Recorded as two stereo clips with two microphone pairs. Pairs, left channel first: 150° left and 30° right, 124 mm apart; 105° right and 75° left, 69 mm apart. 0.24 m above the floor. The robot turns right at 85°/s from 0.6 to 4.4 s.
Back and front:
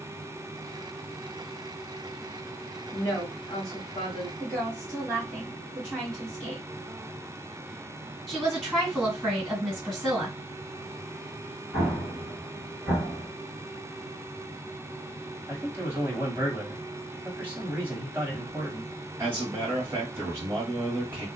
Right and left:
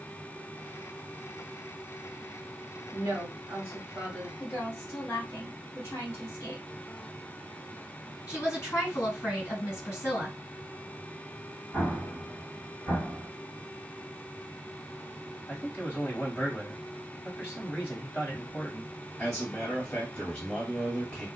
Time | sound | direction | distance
2.9 | a woman speaking | 70° left | 1.7 m
4.4 | a woman speaking | 135° right | 1.5 m
8.3 | a woman speaking | 125° right | 2.5 m
11.7 | an explosion | 120° right | 1.9 m
15.5 | a man speaking | 95° right | 1.6 m
19.2 | a man speaking | 50° right | 1.6 m